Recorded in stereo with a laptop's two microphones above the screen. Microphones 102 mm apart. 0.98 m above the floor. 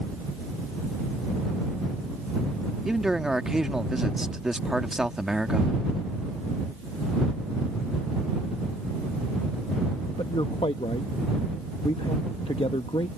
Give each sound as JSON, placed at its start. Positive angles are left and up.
{"t": 2.9, "sound": "a man speaking", "side_deg": -5}
{"t": 10.2, "sound": "a man speaking", "side_deg": 70}